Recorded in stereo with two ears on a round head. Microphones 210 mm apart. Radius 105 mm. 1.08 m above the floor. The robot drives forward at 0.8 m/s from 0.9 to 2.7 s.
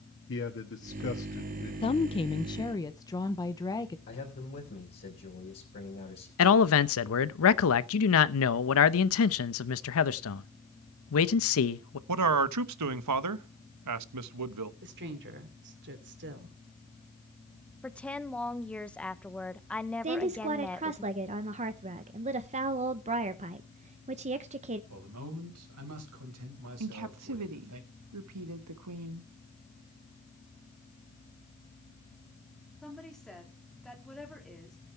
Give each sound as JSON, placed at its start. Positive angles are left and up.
{"t": 0.3, "sound": "a man speaking", "side_deg": 55, "distance_m": 1.7}
{"t": 1.8, "sound": "a woman speaking", "side_deg": 25, "distance_m": 0.5}
{"t": 4.1, "sound": "a man speaking", "side_deg": 50, "distance_m": 4.0}
{"t": 6.4, "sound": "a man speaking", "side_deg": 65, "distance_m": 0.8}
{"t": 12.1, "sound": "a man speaking", "side_deg": -85, "distance_m": 1.1}
{"t": 14.8, "sound": "a woman speaking", "side_deg": -50, "distance_m": 3.0}
{"t": 17.8, "sound": "a woman speaking", "side_deg": 5, "distance_m": 0.9}
{"t": 20.0, "sound": "a woman speaking", "side_deg": -30, "distance_m": 0.7}
{"t": 24.9, "sound": "a man speaking", "side_deg": -70, "distance_m": 4.5}
{"t": 26.8, "sound": "a woman speaking", "side_deg": -80, "distance_m": 1.3}
{"t": 32.8, "sound": "a woman speaking", "side_deg": 0, "distance_m": 3.0}